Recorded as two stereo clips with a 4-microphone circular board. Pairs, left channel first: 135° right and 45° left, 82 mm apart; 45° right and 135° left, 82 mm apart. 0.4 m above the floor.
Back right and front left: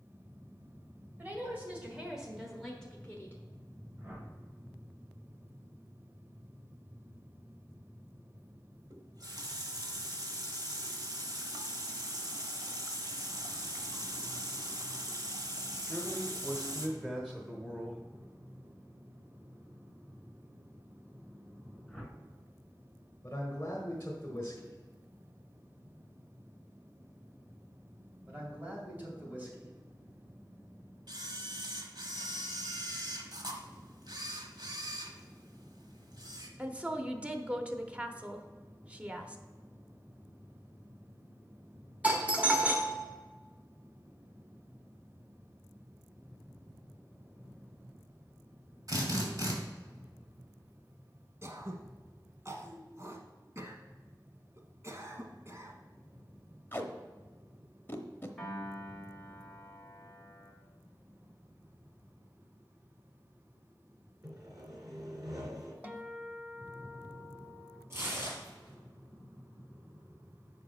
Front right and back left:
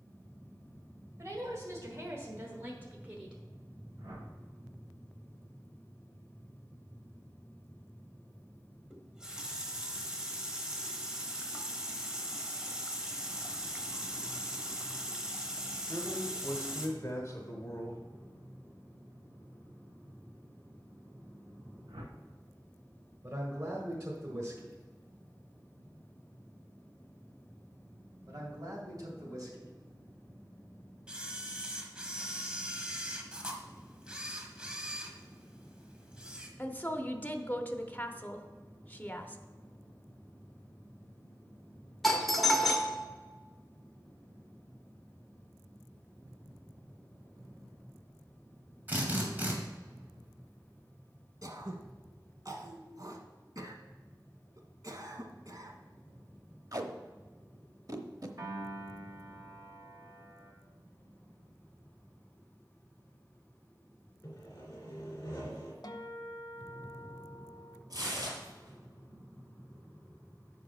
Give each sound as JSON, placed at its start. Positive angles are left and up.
{"t": 1.2, "sound": "a woman speaking", "azimuth_deg": 100, "distance_m": 1.9}
{"t": 4.0, "sound": "a whoosh", "azimuth_deg": 105, "distance_m": 3.0}
{"t": 8.9, "sound": "a running tap", "azimuth_deg": 55, "distance_m": 1.3}
{"t": 15.9, "sound": "a man speaking", "azimuth_deg": -35, "distance_m": 1.0}
{"t": 21.9, "sound": "a whoosh", "azimuth_deg": 135, "distance_m": 1.5}
{"t": 23.2, "sound": "a man speaking", "azimuth_deg": 170, "distance_m": 1.4}
{"t": 28.3, "sound": "a man speaking", "azimuth_deg": 110, "distance_m": 3.0}
{"t": 31.1, "sound": "a camera shutter", "azimuth_deg": 60, "distance_m": 1.3}
{"t": 36.6, "sound": "a woman speaking", "azimuth_deg": -10, "distance_m": 0.8}
{"t": 42.0, "sound": "a doorbell", "azimuth_deg": 35, "distance_m": 1.2}
{"t": 48.9, "sound": "a drill", "azimuth_deg": 70, "distance_m": 2.0}
{"t": 51.4, "sound": "throat clearing", "azimuth_deg": 95, "distance_m": 1.1}
{"t": 56.7, "sound": "tape being pulled", "azimuth_deg": 165, "distance_m": 0.9}
{"t": 58.4, "sound": "a piano", "azimuth_deg": 140, "distance_m": 2.0}
{"t": 64.2, "sound": "sawing", "azimuth_deg": 5, "distance_m": 2.5}
{"t": 65.8, "sound": "a guitar", "azimuth_deg": -25, "distance_m": 0.8}
{"t": 67.9, "sound": "tearing paper", "azimuth_deg": 100, "distance_m": 4.0}